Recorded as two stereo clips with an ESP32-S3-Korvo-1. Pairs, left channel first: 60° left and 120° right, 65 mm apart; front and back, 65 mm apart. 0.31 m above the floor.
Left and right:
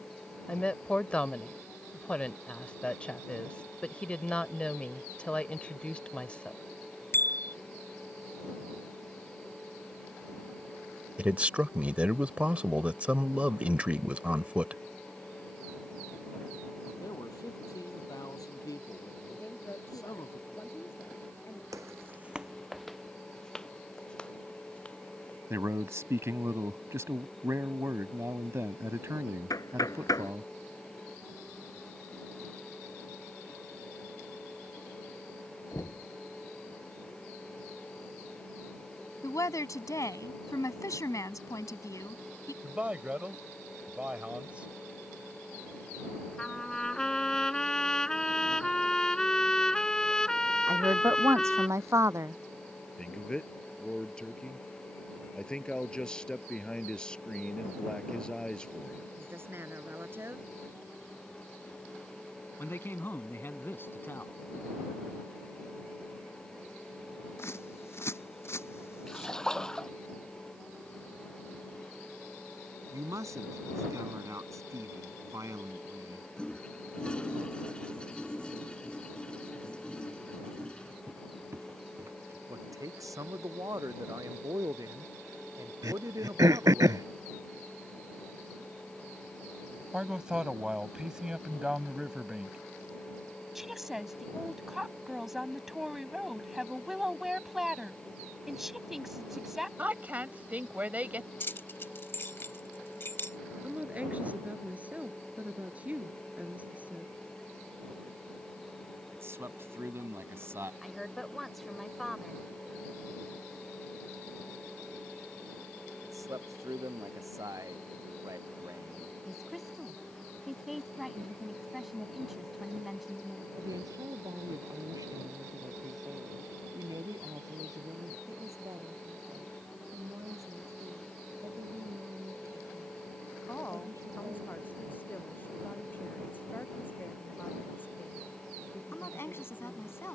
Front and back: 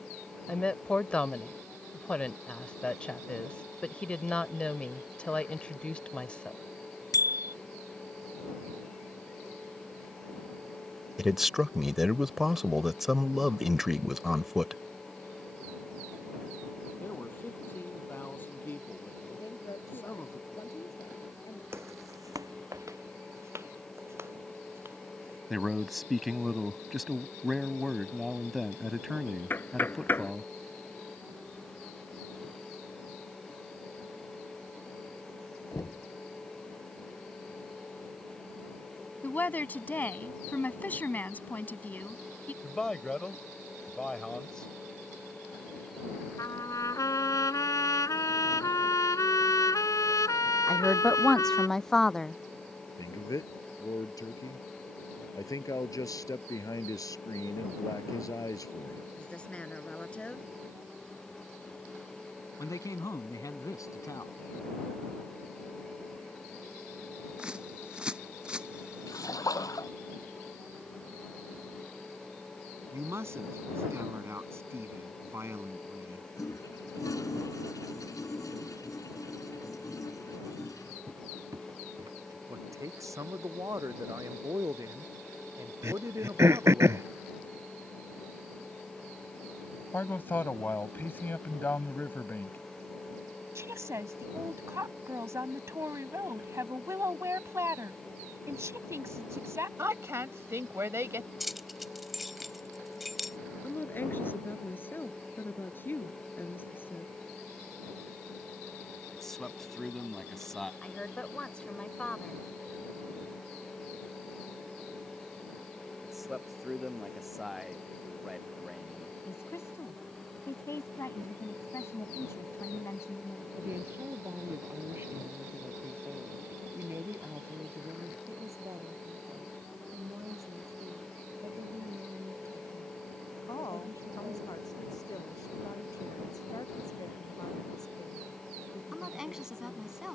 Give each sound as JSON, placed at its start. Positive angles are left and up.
{"t": 0.5, "sound": "a woman speaking", "azimuth_deg": 30}
{"t": 7.1, "sound": "a bicycle bell", "azimuth_deg": 5}
{"t": 11.2, "sound": "a man speaking", "azimuth_deg": -105}
{"t": 17.0, "sound": "a man speaking", "azimuth_deg": 55}
{"t": 19.4, "sound": "a woman speaking", "azimuth_deg": 10}
{"t": 21.7, "sound": "footsteps", "azimuth_deg": -135}
{"t": 25.5, "sound": "a man speaking", "azimuth_deg": -95}
{"t": 29.5, "sound": "knocking", "azimuth_deg": 55}
{"t": 35.7, "sound": "knocking", "azimuth_deg": 35}
{"t": 39.2, "sound": "a woman speaking", "azimuth_deg": 55}
{"t": 42.6, "sound": "a man speaking", "azimuth_deg": -70}
{"t": 46.4, "sound": "a trumpet", "azimuth_deg": -20}
{"t": 50.7, "sound": "a woman speaking", "azimuth_deg": -85}
{"t": 53.0, "sound": "a man speaking", "azimuth_deg": -15}
{"t": 59.2, "sound": "a woman speaking", "azimuth_deg": -75}
{"t": 62.6, "sound": "a man speaking", "azimuth_deg": 10}
{"t": 67.4, "sound": "a bird", "azimuth_deg": 105}
{"t": 69.1, "sound": "a splash", "azimuth_deg": -20}
{"t": 72.9, "sound": "a man speaking", "azimuth_deg": -140}
{"t": 76.4, "sound": "a toilet flushing", "azimuth_deg": -15}
{"t": 81.1, "sound": "footsteps", "azimuth_deg": -160}
{"t": 82.5, "sound": "a man speaking", "azimuth_deg": -150}
{"t": 85.8, "sound": "throat clearing", "azimuth_deg": -140}
{"t": 89.9, "sound": "a man speaking", "azimuth_deg": -45}
{"t": 93.5, "sound": "a woman speaking", "azimuth_deg": 155}
{"t": 99.8, "sound": "a woman speaking", "azimuth_deg": -175}
{"t": 101.4, "sound": "keys jangling", "azimuth_deg": 90}
{"t": 103.6, "sound": "a woman speaking", "azimuth_deg": -55}
{"t": 109.1, "sound": "a man speaking", "azimuth_deg": -85}
{"t": 110.8, "sound": "a woman speaking", "azimuth_deg": -25}
{"t": 116.0, "sound": "a man speaking", "azimuth_deg": -95}
{"t": 119.2, "sound": "a woman speaking", "azimuth_deg": -35}
{"t": 123.5, "sound": "a woman speaking", "azimuth_deg": -130}
{"t": 128.3, "sound": "a woman speaking", "azimuth_deg": -150}
{"t": 133.5, "sound": "a woman speaking", "azimuth_deg": 0}
{"t": 138.9, "sound": "a woman speaking", "azimuth_deg": 100}